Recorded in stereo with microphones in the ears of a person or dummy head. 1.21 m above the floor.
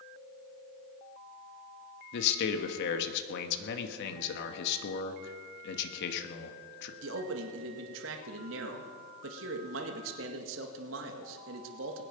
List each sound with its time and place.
2.1 s a man speaking: 70° left (ahead or behind), 1.6 m
7.0 s a man speaking: 70° right (ahead or behind), 1.8 m